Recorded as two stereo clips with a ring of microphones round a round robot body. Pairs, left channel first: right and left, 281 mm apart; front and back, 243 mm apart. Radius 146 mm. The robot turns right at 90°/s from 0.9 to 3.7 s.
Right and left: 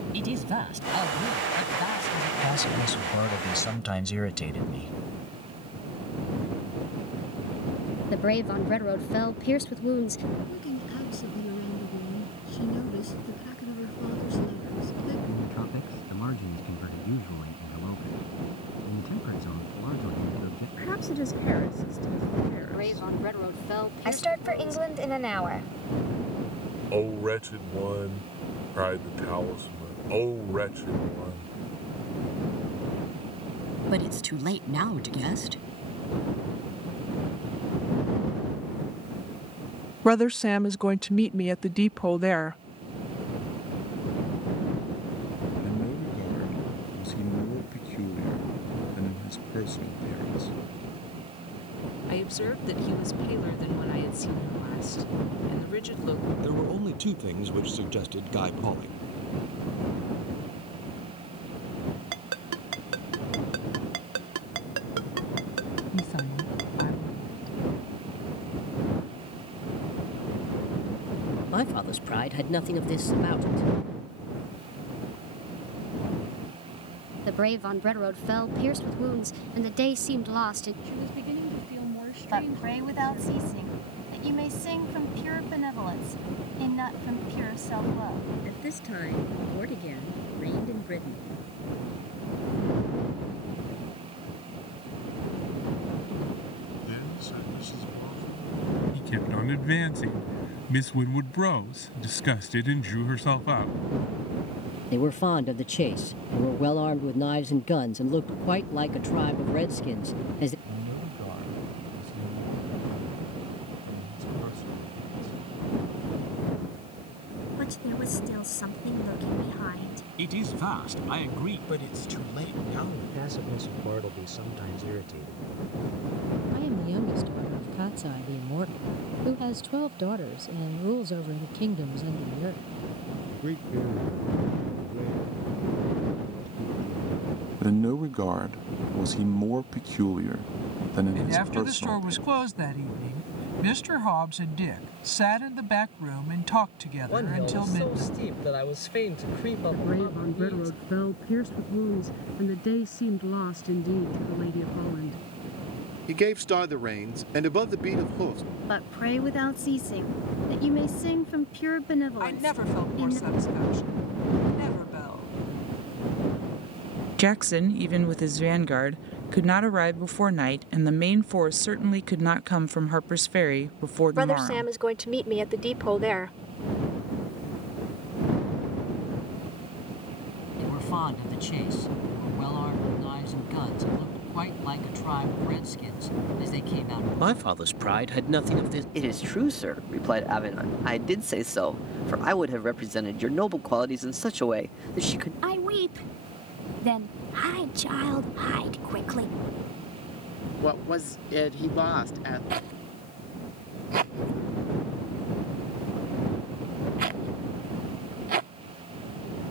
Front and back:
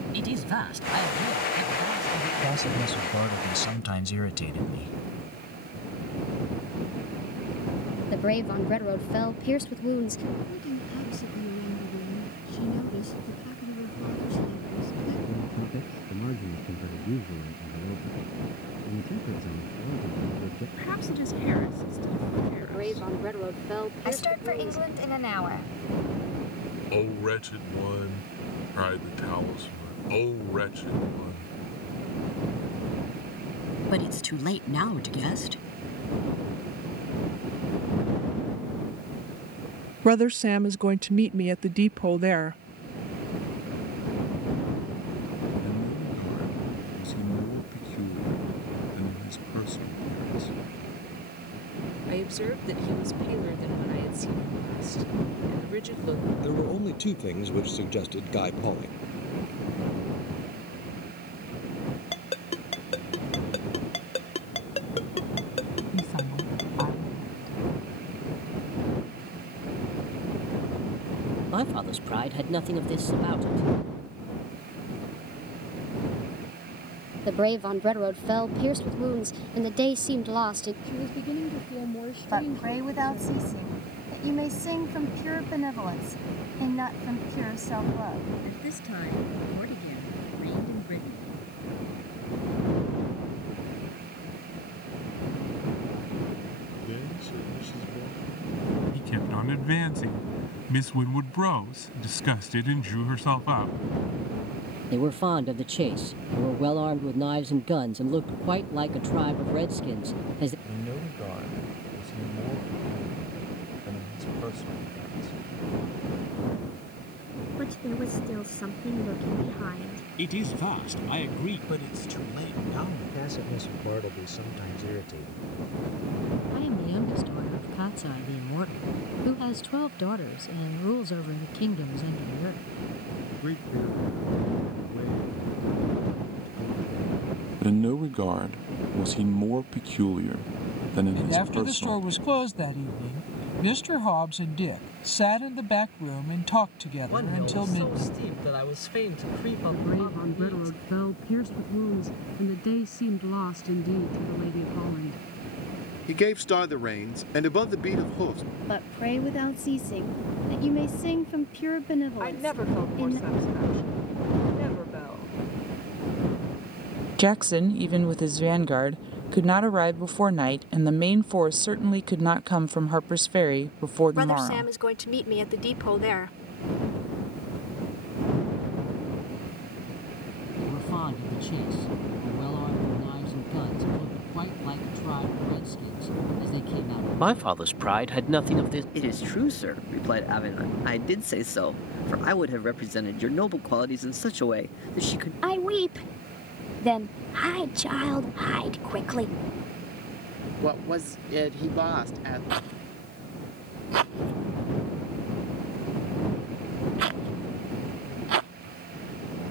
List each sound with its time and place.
0.1 s a man speaking: 155° left; by 2.3 s 75° right
2.4 s a man speaking: 120° right; by 4.9 s 5° right
8.1 s a woman speaking: 45° right
10.5 s a woman speaking: 45° right
15.3 s a man speaking: 65° right
20.8 s a woman speaking: 10° right
22.6 s a woman speaking: 95° right
24.1 s a woman speaking: straight ahead
26.9 s a man speaking: 10° left
33.9 s a woman speaking: 35° left
40.0 s a woman speaking: 175° right
45.6 s a man speaking: 30° right
52.1 s a woman speaking: 130° right
56.4 s a man speaking: 45° left
62.1 s a ringtone: 65° left
65.9 s a woman speaking: 30° right
71.5 s a man speaking: 130° right
77.3 s a woman speaking: 110° left
80.8 s a woman speaking: 70° left
82.3 s a woman speaking: 100° left
88.5 s a woman speaking: 35° right
96.8 s a man speaking: 70° right
98.9 s a man speaking: 40° right
104.9 s a man speaking: 130° right
110.7 s a man speaking: 90° left
117.6 s a woman speaking: 85° right
120.2 s a man speaking: 60° left
121.7 s a woman speaking: 40° right
123.1 s a man speaking: 40° left
126.5 s a woman speaking: 30° left
133.3 s a man speaking: 25° left
137.6 s a man speaking: 150° left
141.2 s a woman speaking: 65° left
147.1 s a man speaking: 35° right
149.7 s a woman speaking: 40° right
156.1 s a man speaking: 35° left
158.7 s a woman speaking: 55° right
162.2 s a woman speaking: 85° right
167.2 s a woman speaking: 115° left
174.2 s a woman speaking: 5° left
180.6 s a man speaking: 75° right
187.2 s a man speaking: 100° left
188.9 s a man speaking: straight ahead
195.4 s a woman speaking: 95° left
200.6 s a woman speaking: 135° right
202.5 s a zipper: 150° left